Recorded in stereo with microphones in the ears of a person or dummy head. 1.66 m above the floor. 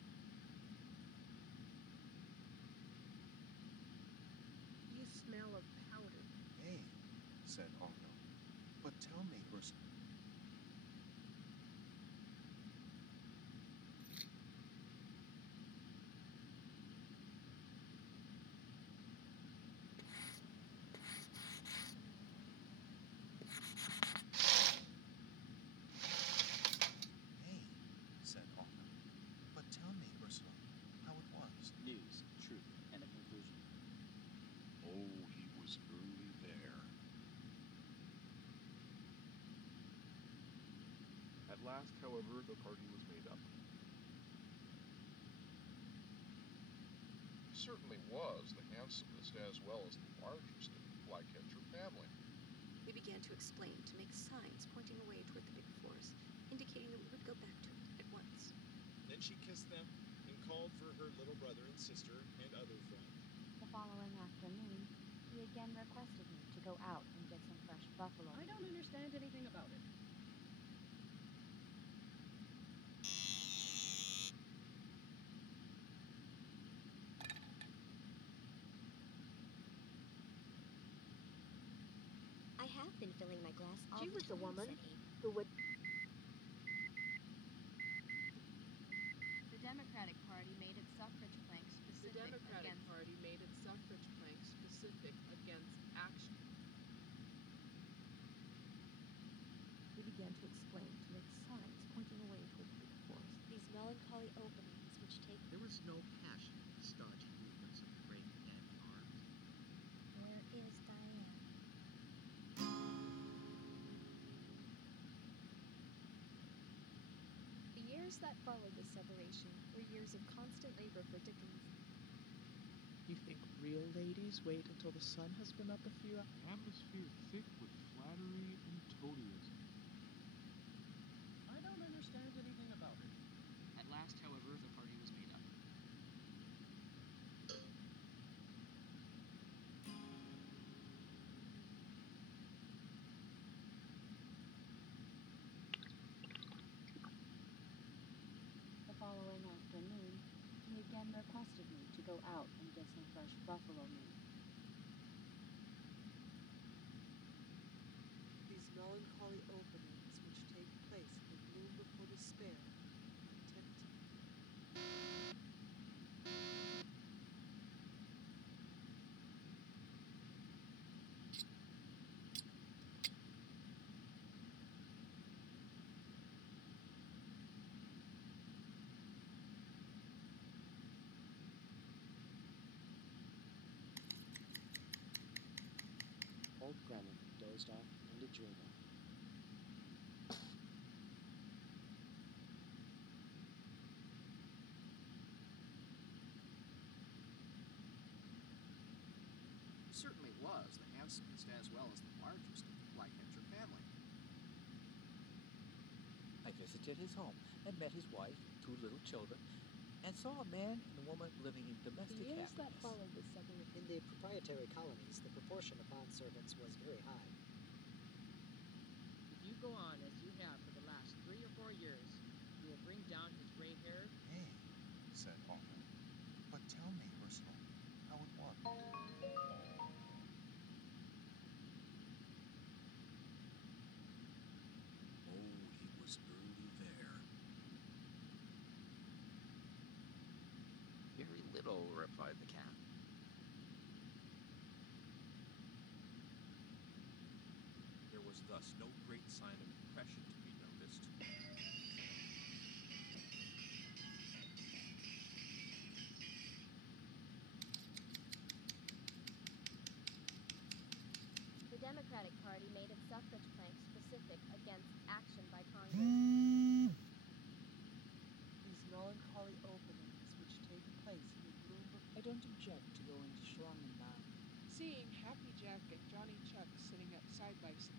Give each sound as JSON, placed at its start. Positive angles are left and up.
{"t": 4.9, "sound": "a woman speaking", "side_deg": -55}
{"t": 6.5, "sound": "a man speaking", "side_deg": -65}
{"t": 14.0, "sound": "keys jangling", "side_deg": -5}
{"t": 20.0, "sound": "writing", "side_deg": 15}
{"t": 24.3, "sound": "a rattle", "side_deg": -55}
{"t": 27.3, "sound": "a man speaking", "side_deg": 85}
{"t": 31.8, "sound": "a man speaking", "side_deg": 20}
{"t": 34.8, "sound": "a man speaking", "side_deg": 0}
{"t": 41.5, "sound": "a man speaking", "side_deg": -20}
{"t": 47.5, "sound": "a man speaking", "side_deg": 10}
{"t": 52.9, "sound": "a woman speaking", "side_deg": -65}
{"t": 59.1, "sound": "a man speaking", "side_deg": 55}
{"t": 63.6, "sound": "a woman speaking", "side_deg": -5}
{"t": 68.3, "sound": "a woman speaking", "side_deg": -10}
{"t": 73.0, "sound": "a buzzer", "side_deg": 75}
{"t": 77.2, "sound": "a clink", "side_deg": -35}
{"t": 82.6, "sound": "a woman speaking", "side_deg": 50}
{"t": 84.0, "sound": "a woman speaking", "side_deg": 0}
{"t": 85.6, "sound": "an alarm", "side_deg": -50}
{"t": 89.5, "sound": "a woman speaking", "side_deg": 20}
{"t": 92.0, "sound": "a woman speaking", "side_deg": -65}
{"t": 100.0, "sound": "a woman speaking", "side_deg": -30}
{"t": 103.5, "sound": "a woman speaking", "side_deg": 35}
{"t": 105.5, "sound": "a man speaking", "side_deg": -75}
{"t": 110.2, "sound": "a woman speaking", "side_deg": -85}
{"t": 112.6, "sound": "a guitar", "side_deg": -75}
{"t": 117.8, "sound": "a woman speaking", "side_deg": -55}
{"t": 123.1, "sound": "a woman speaking", "side_deg": 60}
{"t": 126.3, "sound": "a man speaking", "side_deg": 25}
{"t": 131.5, "sound": "a woman speaking", "side_deg": 80}
{"t": 133.8, "sound": "a man speaking", "side_deg": -55}
{"t": 137.5, "sound": "a cowbell", "side_deg": -80}
{"t": 139.8, "sound": "a guitar", "side_deg": 35}
{"t": 145.7, "sound": "a gasp", "side_deg": 5}
{"t": 148.9, "sound": "a woman speaking", "side_deg": 20}
{"t": 158.5, "sound": "a woman speaking", "side_deg": -60}
{"t": 164.8, "sound": "an alarm", "side_deg": -55}
{"t": 171.3, "sound": "cutlery clinking", "side_deg": -45}
{"t": 184.0, "sound": "scissors", "side_deg": -10}
{"t": 186.6, "sound": "a man speaking", "side_deg": -30}
{"t": 190.3, "sound": "a snare drum", "side_deg": 20}
{"t": 199.9, "sound": "a man speaking", "side_deg": 65}
{"t": 206.4, "sound": "a man speaking", "side_deg": 25}
{"t": 212.1, "sound": "a woman speaking", "side_deg": 30}
{"t": 213.7, "sound": "a man speaking", "side_deg": 30}
{"t": 219.3, "sound": "a woman speaking", "side_deg": 25}
{"t": 224.2, "sound": "a man speaking", "side_deg": -60}
{"t": 228.7, "sound": "a ringtone", "side_deg": 45}
{"t": 235.3, "sound": "a man speaking", "side_deg": 75}
{"t": 241.2, "sound": "a man speaking", "side_deg": 75}
{"t": 248.1, "sound": "a man speaking", "side_deg": 60}
{"t": 251.2, "sound": "breaking glass", "side_deg": -50}
{"t": 257.6, "sound": "scissors", "side_deg": -45}
{"t": 261.7, "sound": "a woman speaking", "side_deg": 20}
{"t": 265.9, "sound": "a phone buzzing", "side_deg": -65}
{"t": 268.6, "sound": "a woman speaking", "side_deg": -30}
{"t": 272.1, "sound": "a woman speaking", "side_deg": 30}
{"t": 274.7, "sound": "a woman speaking", "side_deg": -35}